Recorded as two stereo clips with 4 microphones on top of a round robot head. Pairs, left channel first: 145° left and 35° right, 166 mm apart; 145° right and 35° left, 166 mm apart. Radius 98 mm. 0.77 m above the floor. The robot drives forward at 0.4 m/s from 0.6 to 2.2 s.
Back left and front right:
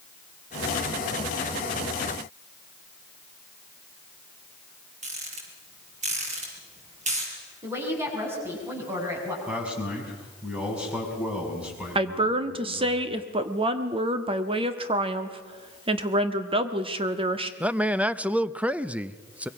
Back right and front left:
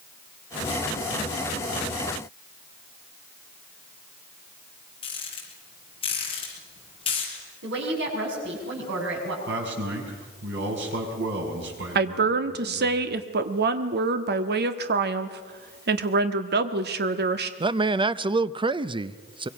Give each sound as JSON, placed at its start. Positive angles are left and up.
{"t": 5.0, "sound": "a rattle", "azimuth_deg": -85, "distance_m": 5.5}
{"t": 7.6, "sound": "a woman speaking", "azimuth_deg": 40, "distance_m": 6.5}
{"t": 9.5, "sound": "a man speaking", "azimuth_deg": 50, "distance_m": 5.5}
{"t": 11.9, "sound": "a woman speaking", "azimuth_deg": 20, "distance_m": 1.5}
{"t": 17.6, "sound": "a man speaking", "azimuth_deg": 40, "distance_m": 0.7}